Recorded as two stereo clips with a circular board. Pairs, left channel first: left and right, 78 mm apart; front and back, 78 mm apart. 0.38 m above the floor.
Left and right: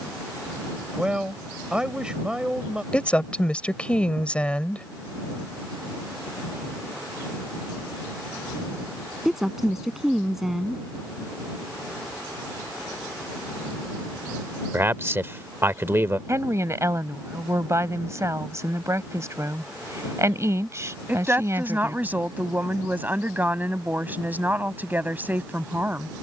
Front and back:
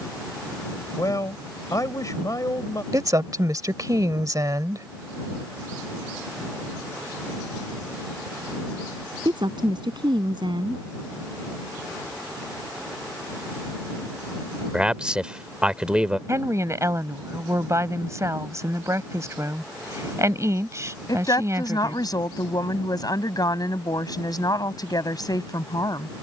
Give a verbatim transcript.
Well, I wish my old mother... It's up to Mister King's end. It's up to Mister King's end. Perhaps if I could leave a... Henry and Eleanor were by themselves in the breakfast room, and each, if as death she entered does not it, result, the woman who has undergone an abortion is not altogether safe from harm.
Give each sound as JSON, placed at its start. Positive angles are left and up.
{"t": 1.0, "sound": "a man speaking", "azimuth_deg": -15}
{"t": 2.9, "sound": "a woman speaking", "azimuth_deg": 160}
{"t": 9.2, "sound": "a woman speaking", "azimuth_deg": -175}
{"t": 14.7, "sound": "a man speaking", "azimuth_deg": -115}
{"t": 16.3, "sound": "a woman speaking", "azimuth_deg": -135}
{"t": 21.1, "sound": "a woman speaking", "azimuth_deg": -25}